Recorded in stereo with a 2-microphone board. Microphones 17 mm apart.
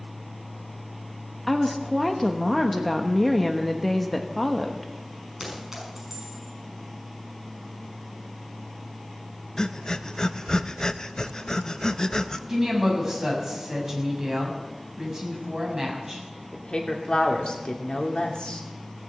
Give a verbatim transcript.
I was quite alarmed about Miriam in the days that followed. Give me a mug of suds, said Jimmy Dale, rinsing before a match. The paper flowers did no less.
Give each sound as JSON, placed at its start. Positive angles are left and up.
{"t": 1.5, "sound": "a woman speaking", "side_deg": 5, "distance_m": 1.1}
{"t": 5.4, "sound": "a clink", "side_deg": -30, "distance_m": 5.0}
{"t": 9.6, "sound": "breathing", "side_deg": 40, "distance_m": 0.5}
{"t": 12.5, "sound": "a woman speaking", "side_deg": -30, "distance_m": 5.5}
{"t": 16.5, "sound": "a woman speaking", "side_deg": 65, "distance_m": 2.5}